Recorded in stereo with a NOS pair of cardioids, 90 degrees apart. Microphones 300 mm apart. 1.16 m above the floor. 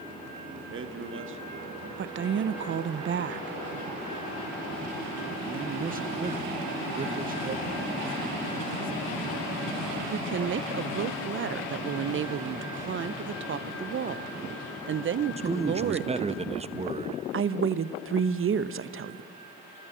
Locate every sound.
0.5 s a man speaking: 40° right, 1.9 m
2.0 s a woman speaking: 40° right, 0.6 m
5.5 s a man speaking: 30° right, 0.7 m
10.1 s a woman speaking: 40° right, 0.6 m
15.4 s a man speaking: 20° right, 1.1 m
17.3 s a woman speaking: 45° right, 1.0 m